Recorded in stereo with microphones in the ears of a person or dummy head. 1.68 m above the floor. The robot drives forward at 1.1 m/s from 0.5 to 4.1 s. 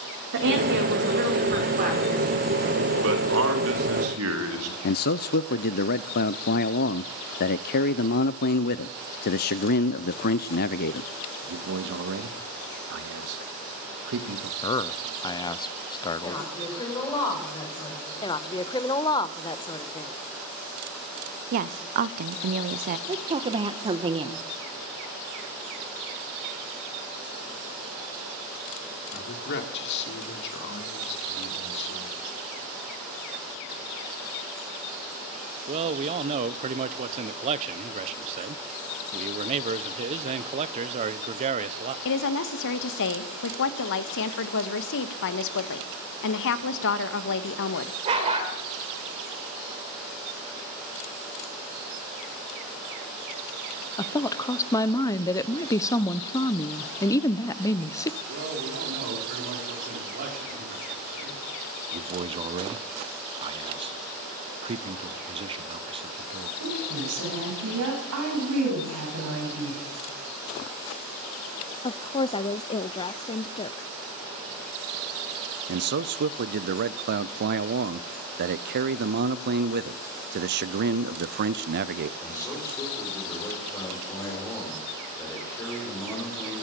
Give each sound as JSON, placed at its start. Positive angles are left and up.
{"t": 0.3, "sound": "a woman speaking", "side_deg": -70, "distance_m": 4.0}
{"t": 3.0, "sound": "a man speaking", "side_deg": -60, "distance_m": 2.5}
{"t": 4.8, "sound": "a man speaking", "side_deg": 40, "distance_m": 0.5}
{"t": 11.4, "sound": "a man speaking", "side_deg": -65, "distance_m": 1.6}
{"t": 14.6, "sound": "a man speaking", "side_deg": 15, "distance_m": 0.6}
{"t": 16.2, "sound": "a woman speaking", "side_deg": 15, "distance_m": 6.5}
{"t": 18.2, "sound": "a woman speaking", "side_deg": 30, "distance_m": 0.9}
{"t": 21.5, "sound": "a woman speaking", "side_deg": -45, "distance_m": 0.6}
{"t": 23.1, "sound": "a man speaking", "side_deg": -20, "distance_m": 1.0}
{"t": 29.1, "sound": "a man speaking", "side_deg": 70, "distance_m": 3.5}
{"t": 35.7, "sound": "a man speaking", "side_deg": -25, "distance_m": 0.9}
{"t": 42.0, "sound": "a woman speaking", "side_deg": 55, "distance_m": 1.5}
{"t": 48.0, "sound": "a dog barking", "side_deg": -30, "distance_m": 2.0}
{"t": 54.0, "sound": "a woman speaking", "side_deg": 25, "distance_m": 0.9}
{"t": 58.3, "sound": "a man speaking", "side_deg": -55, "distance_m": 5.0}
{"t": 61.9, "sound": "a man speaking", "side_deg": -35, "distance_m": 0.9}
{"t": 66.6, "sound": "a woman speaking", "side_deg": -85, "distance_m": 9.5}
{"t": 71.8, "sound": "a woman speaking", "side_deg": 30, "distance_m": 0.6}
{"t": 75.7, "sound": "a man speaking", "side_deg": -60, "distance_m": 0.6}
{"t": 82.2, "sound": "a man speaking", "side_deg": 10, "distance_m": 7.0}